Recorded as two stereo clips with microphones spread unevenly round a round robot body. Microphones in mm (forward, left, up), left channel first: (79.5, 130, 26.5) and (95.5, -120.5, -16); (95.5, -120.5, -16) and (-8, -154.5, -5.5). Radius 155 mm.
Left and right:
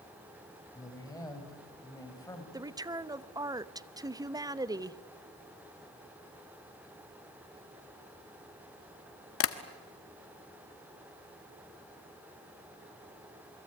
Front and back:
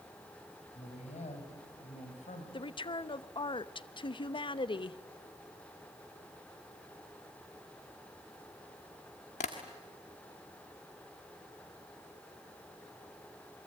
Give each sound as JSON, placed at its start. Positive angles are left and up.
{"t": 0.8, "sound": "a woman speaking", "azimuth_deg": 15, "distance_m": 4.5}
{"t": 2.5, "sound": "a woman speaking", "azimuth_deg": -15, "distance_m": 0.9}
{"t": 9.4, "sound": "tapping", "azimuth_deg": 55, "distance_m": 1.4}